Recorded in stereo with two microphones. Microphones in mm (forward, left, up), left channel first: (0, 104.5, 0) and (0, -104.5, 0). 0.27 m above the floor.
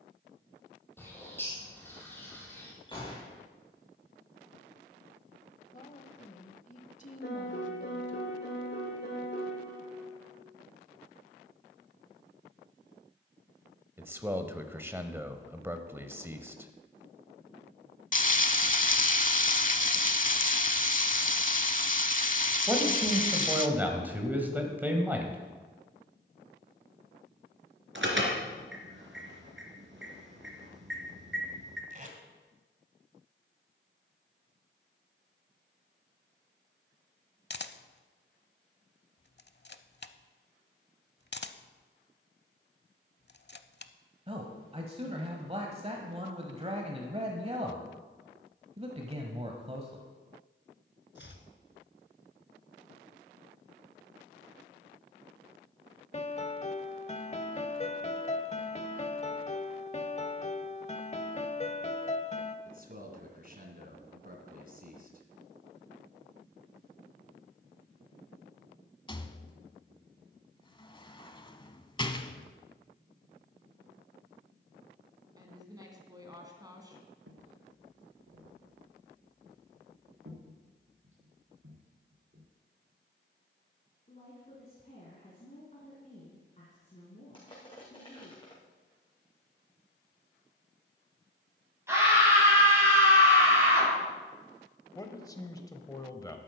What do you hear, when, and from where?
1.0 s a bird: 10° left (ahead or behind), 3.5 m
2.9 s a gunshot: 25° left (ahead or behind), 4 m
5.7 s a woman speaking: 35° left (ahead or behind), 1.1 m
7.2 s a piano: 55° left (ahead or behind), 4.5 m
14.0 s a man speaking: 10° right (ahead or behind), 0.9 m
18.1 s frying: 40° left (ahead or behind), 0.7 m
22.7 s a man speaking: 10° right (ahead or behind), 1.5 m
27.9 s an alarm: 65° right (ahead or behind), 3 m
31.9 s tape being pulled: 40° right (ahead or behind), 1.8 m
37.5 s a camera shutter: 55° left (ahead or behind), 0.6 m
44.3 s a man speaking: 30° right (ahead or behind), 1.2 m
51.1 s chopping: 60° left (ahead or behind), 1.4 m
56.1 s a piano: 30° left (ahead or behind), 0.8 m
62.6 s a man speaking: 45° right (ahead or behind), 2.5 m
69.1 s a rattle: 25° left (ahead or behind), 0.8 m
75.4 s a woman speaking: 20° right (ahead or behind), 2.5 m
77.3 s footsteps: 85° right, 2 m; by 82.4 s 65° right (ahead or behind), 6.5 m
84.1 s a woman speaking: 35° left (ahead or behind), 3 m
87.3 s crushing: 20° left (ahead or behind), 4 m
91.9 s a scream: 15° right (ahead or behind), 7.5 m
95.0 s a man speaking: 15° left (ahead or behind), 1.2 m